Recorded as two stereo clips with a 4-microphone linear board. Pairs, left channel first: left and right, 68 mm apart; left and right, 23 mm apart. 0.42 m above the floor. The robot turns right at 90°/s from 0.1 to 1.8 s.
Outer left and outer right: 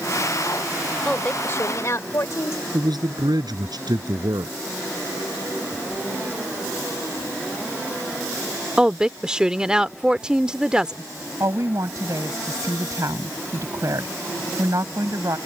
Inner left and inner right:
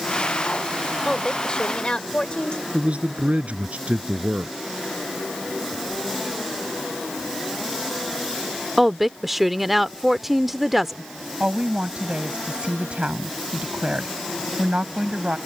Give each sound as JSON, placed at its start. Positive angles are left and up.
{"t": 1.1, "sound": "a woman speaking", "azimuth_deg": 10}
{"t": 2.7, "sound": "a man speaking", "side_deg": -80}
{"t": 8.8, "sound": "a woman speaking", "side_deg": -10}
{"t": 11.4, "sound": "a woman speaking", "side_deg": -55}